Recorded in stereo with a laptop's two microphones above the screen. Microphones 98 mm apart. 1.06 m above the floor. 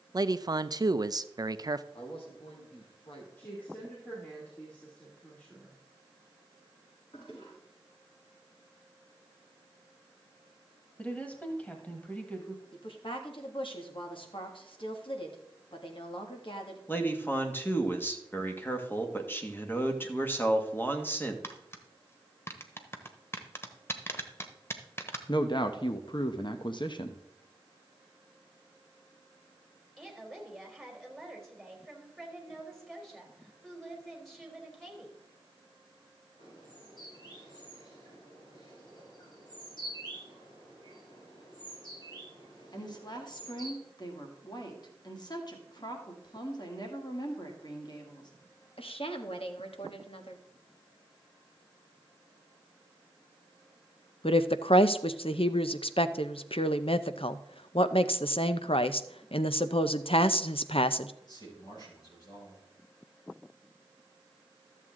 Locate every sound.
0.1 s a man speaking: 45° right (ahead or behind), 0.6 m
1.9 s a man speaking: 70° left (ahead or behind), 3.5 m
3.4 s a woman speaking: 20° left (ahead or behind), 2.5 m
7.1 s a toilet flushing: 85° left, 5 m
11.0 s a woman speaking: 15° left (ahead or behind), 1.5 m
12.7 s a woman speaking: 65° left (ahead or behind), 1.9 m
16.9 s a man speaking: 20° left (ahead or behind), 1.6 m
21.4 s tapping: 25° left (ahead or behind), 1.1 m
25.3 s a man speaking: 55° left (ahead or behind), 0.9 m
30.0 s a woman speaking: 5° left (ahead or behind), 3.5 m
36.4 s a bird: 55° left (ahead or behind), 7 m
42.7 s a woman speaking: 50° left (ahead or behind), 1.6 m
48.8 s a woman speaking: 75° left (ahead or behind), 1.3 m
54.2 s a woman speaking: 75° left (ahead or behind), 0.5 m
61.2 s a man speaking: 50° left (ahead or behind), 6.5 m